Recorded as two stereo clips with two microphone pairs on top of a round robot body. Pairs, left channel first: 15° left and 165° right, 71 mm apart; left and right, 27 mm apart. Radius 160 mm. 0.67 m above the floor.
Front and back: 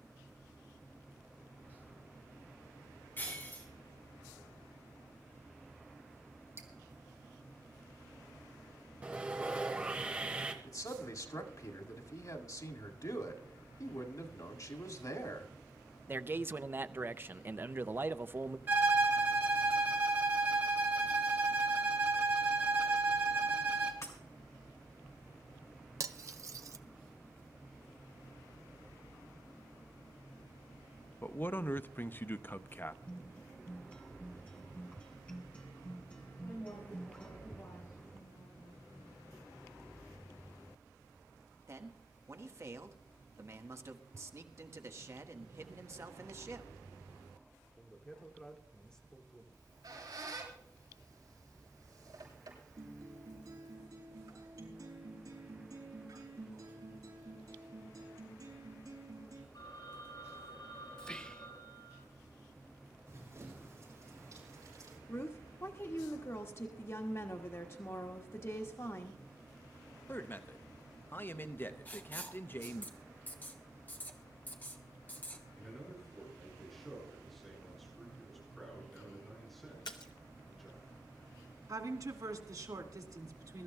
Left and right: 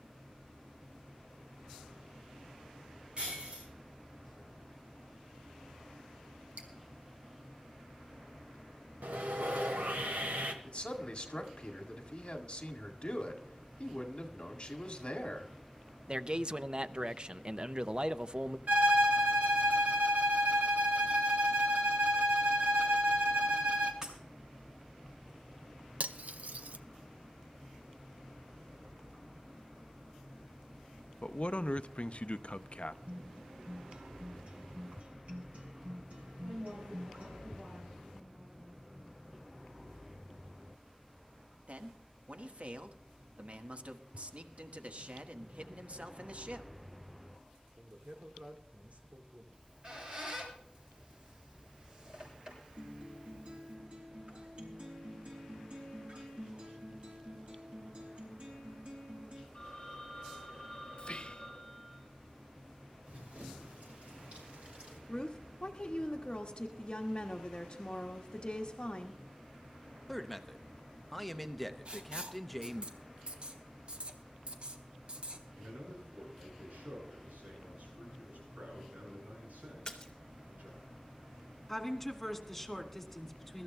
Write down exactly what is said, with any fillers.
It suddenly struck Peter that if he hadn't seen her do it, he wouldn't have known she was there. Their gaze went in that direction, and under the light of a full moon... But what on earth brings you to Cub Cat? Then, when he failed, the man must have sneaked into the shed and hidden himself in the ship. Ruth, why can't you and the girls take the young men over there tomorrow if the day is fine? Third method. I am indebted to Captain James. In another quote that they show the same unscrupulous crowd down to nine cents. Having traversed the short distance between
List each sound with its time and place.
3.2 s breaking glass: 45° right, 7.5 m
6.6 s dripping: 120° right, 3 m
9.0 s sawing: 90° right, 1.2 m
10.6 s a man speaking: 40° left, 2 m
16.1 s a man speaking: 125° right, 0.8 m
18.7 s a violin: 100° right, 1.3 m
24.0 s breaking glass: 30° right, 3 m
26.0 s cutlery clinking: 120° right, 0.6 m
31.2 s a man speaking: 70° left, 0.7 m
33.1 s a guitar: 55° right, 1.6 m
36.4 s a woman speaking: 35° right, 8.5 m
41.7 s a man speaking: 120° right, 1.5 m
47.8 s a man speaking: 60° right, 2.5 m
49.5 s a squeak: 140° right, 6.5 m
52.8 s a guitar: 135° right, 7 m
59.5 s a phone ringing: 15° left, 8.5 m
61.0 s whispering: 85° left, 0.7 m
63.1 s running footsteps: 115° right, 9 m; by 65.0 s 130° right, 7.5 m
65.1 s a woman speaking: 50° left, 1.3 m
70.1 s a man speaking: 5° left, 0.9 m
71.8 s writing: 50° right, 1.2 m
75.6 s a man speaking: 70° right, 8.5 m
79.8 s a splash: 20° left, 0.9 m
81.7 s a woman speaking: 170° left, 2 m